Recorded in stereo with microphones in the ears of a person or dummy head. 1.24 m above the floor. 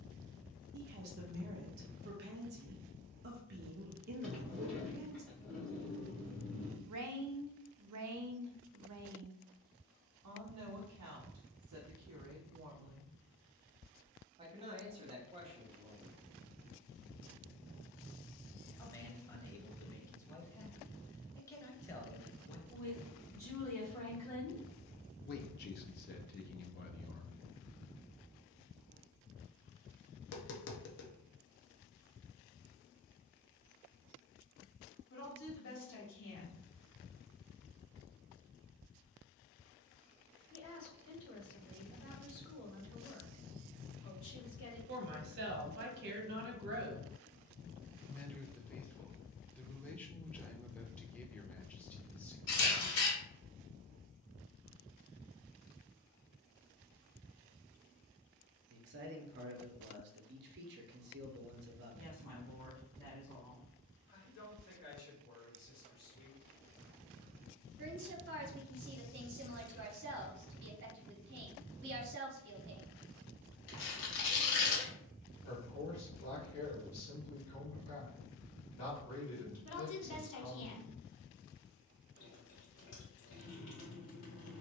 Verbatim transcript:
He has the merit for piety of being in the California Organza. Rain, rain, rain. On no account, said the curate warmly. I cannot answer that question, woman. A man is unable to make his wife happy. I cannot tell him what... With Julia Franklin? Wait, Jason said, taking him by the arm. But I'll do the best I can. He asked interestedly about her school and her work. Hoped she was getting... For myself, I cared not a groat. Commander of the Faithful, the relation which I am about to give your Majesty is significant. The exciting part of it was that each feature concealed the ones of others. Yes, my lord, that is all. I don't think I should worry, Sister Sweet. For insofar as we conceive a thing similar to ourselves to be affected with pain, we ourselves feel pain. Her coarse black hair was simply combed back, not braided into... But I'll do the best I can.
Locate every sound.
0.7 s a woman speaking: 50° right (ahead or behind), 0.5 m
4.2 s a sliding door: 5° left (ahead or behind), 0.8 m
6.8 s a woman speaking: 85° right, 0.6 m
10.2 s a woman speaking: 85° right, 0.6 m
14.4 s a man speaking: 30° right (ahead or behind), 0.8 m
18.8 s a man speaking: 15° left (ahead or behind), 0.8 m
22.7 s a woman speaking: 10° left (ahead or behind), 1.0 m
25.2 s a man speaking: 45° left (ahead or behind), 0.6 m
30.2 s tapping: 60° left (ahead or behind), 0.7 m
35.1 s a woman speaking: 65° left (ahead or behind), 1.6 m
40.5 s a woman speaking: 50° left (ahead or behind), 1.7 m
44.9 s a woman speaking: 55° right (ahead or behind), 1.0 m
48.1 s a man speaking: 10° left (ahead or behind), 0.6 m
52.5 s a camera shutter: 60° left (ahead or behind), 1.3 m
58.7 s a man speaking: 55° right (ahead or behind), 0.8 m
61.9 s a woman speaking: 35° left (ahead or behind), 1.5 m
64.1 s a man speaking: 50° left (ahead or behind), 1.6 m
67.8 s a woman speaking: 55° right (ahead or behind), 1.0 m
73.7 s tearing paper: 65° left (ahead or behind), 1.0 m
75.5 s a man speaking: 70° left (ahead or behind), 1.5 m
79.7 s a woman speaking: 75° left (ahead or behind), 1.1 m
82.2 s dripping: 50° left (ahead or behind), 1.6 m